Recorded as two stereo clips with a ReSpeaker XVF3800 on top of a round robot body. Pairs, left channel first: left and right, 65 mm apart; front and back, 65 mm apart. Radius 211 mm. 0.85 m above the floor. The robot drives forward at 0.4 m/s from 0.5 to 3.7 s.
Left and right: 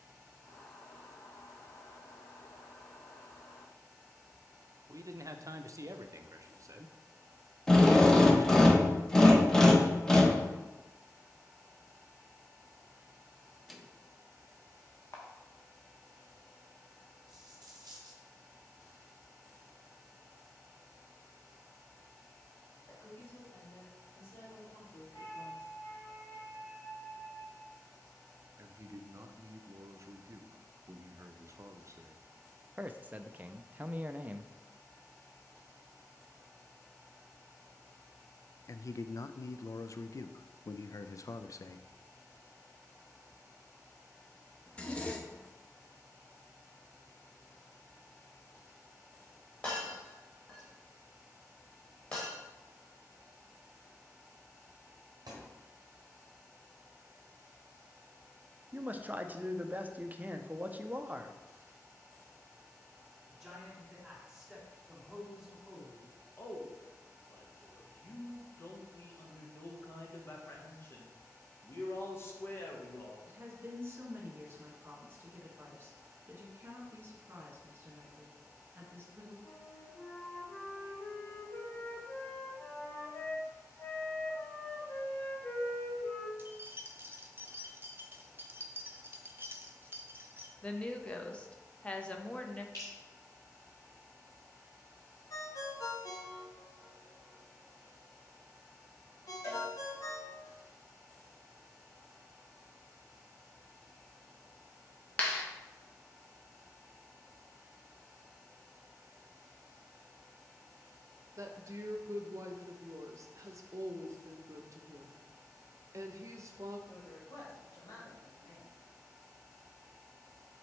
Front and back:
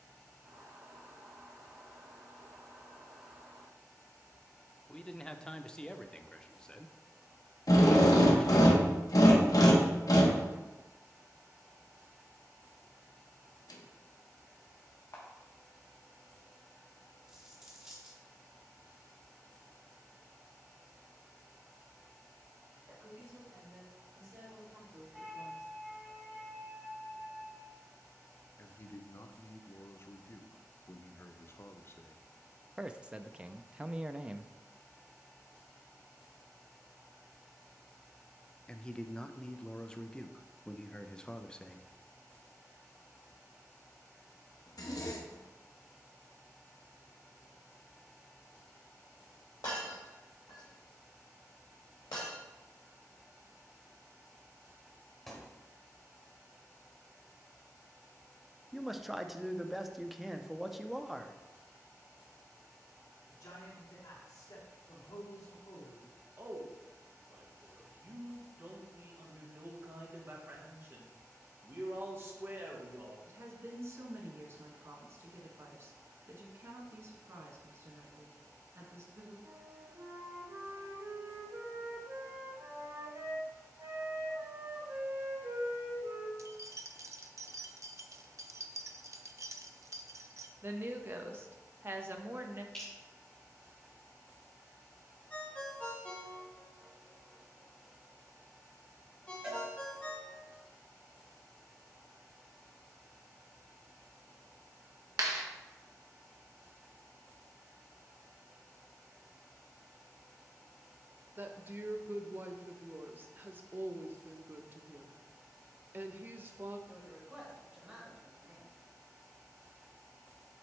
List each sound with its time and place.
4.9 s a man speaking: 75° right, 0.7 m
7.7 s a drill: 10° left, 1.0 m
13.7 s a microwave: straight ahead, 0.8 m
15.1 s a camera shutter: 45° left, 0.5 m
17.3 s a dropped coin: 105° right, 0.6 m
22.9 s a woman speaking: 140° left, 2.5 m
25.1 s a flute: 105° left, 3 m
28.6 s a man speaking: 50° right, 0.6 m
32.8 s a man speaking: 120° right, 0.5 m
38.7 s a man speaking: 75° left, 0.5 m
44.7 s a zipper: 20° left, 0.7 m
49.6 s breaking glass: 20° left, 0.9 m
55.3 s a thud: 85° right, 0.7 m
58.7 s a man speaking: 95° right, 0.7 m
63.3 s a man speaking: straight ahead, 2.5 m
66.4 s a man speaking: 135° left, 1.4 m
73.3 s a woman speaking: 140° right, 1.7 m
79.5 s a flute: 155° left, 1.5 m
86.4 s keys jangling: 145° right, 0.6 m
90.6 s a woman speaking: 155° left, 0.9 m
92.7 s dripping: 80° left, 0.5 m
95.3 s a ringtone: 70° left, 1.3 m
99.4 s a cowbell: 115° left, 2.5 m
105.2 s a clap: 155° left, 1.1 m
111.4 s a woman speaking: 125° right, 0.9 m
116.9 s a man speaking: 115° left, 2.0 m